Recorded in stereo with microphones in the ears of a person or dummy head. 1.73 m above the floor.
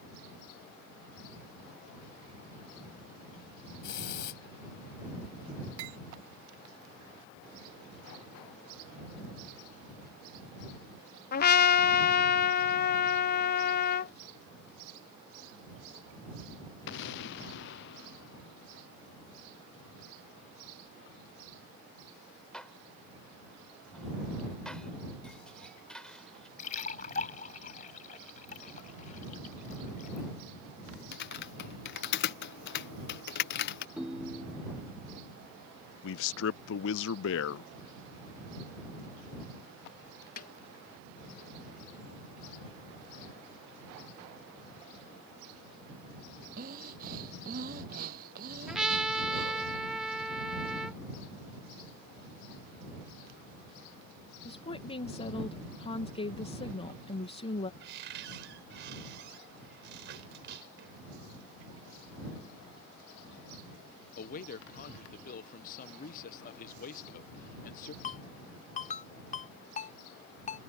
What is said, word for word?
We've stripped the Whizzer bare. This point being settled, Hans gave the signal, and we soon left. A waiter conjured the bill from some recess of his waistcoat and certainly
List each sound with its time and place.
3.8 s a hiss: 55° left (ahead or behind)
5.8 s cutlery clinking: 80° right
11.3 s a trumpet: 55° left (ahead or behind)
16.9 s an explosion: 65° left (ahead or behind)
22.5 s dishes clattering: 10° left (ahead or behind)
26.6 s a splash: 40° left (ahead or behind)
31.1 s typing on a keyboard: 65° left (ahead or behind)
34.0 s a ringtone: 5° right (ahead or behind)
36.0 s a man speaking: 75° left (ahead or behind)
40.4 s a snare drum: 50° left (ahead or behind)
46.6 s breathing: 55° right (ahead or behind)
48.7 s a trumpet: 5° right (ahead or behind)
54.4 s a woman speaking: 35° left (ahead or behind)
57.8 s a cupboard door: 70° right (ahead or behind)
64.2 s a man speaking: 50° left (ahead or behind)
68.0 s a ringtone: 45° left (ahead or behind)